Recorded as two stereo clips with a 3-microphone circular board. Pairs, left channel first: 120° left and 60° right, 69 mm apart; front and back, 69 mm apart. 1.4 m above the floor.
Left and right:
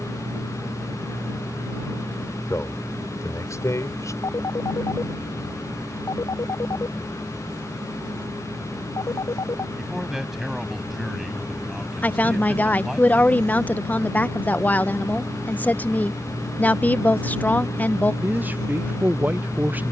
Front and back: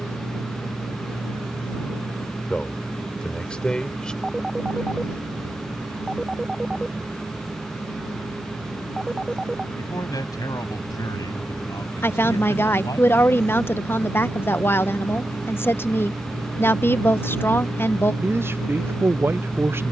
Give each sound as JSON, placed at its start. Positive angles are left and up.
{"t": 2.5, "sound": "a man speaking", "azimuth_deg": 70}
{"t": 4.2, "sound": "a phone ringing", "azimuth_deg": 100}
{"t": 9.8, "sound": "a man speaking", "azimuth_deg": 25}
{"t": 12.0, "sound": "a woman speaking", "azimuth_deg": 55}
{"t": 18.2, "sound": "a man speaking", "azimuth_deg": -125}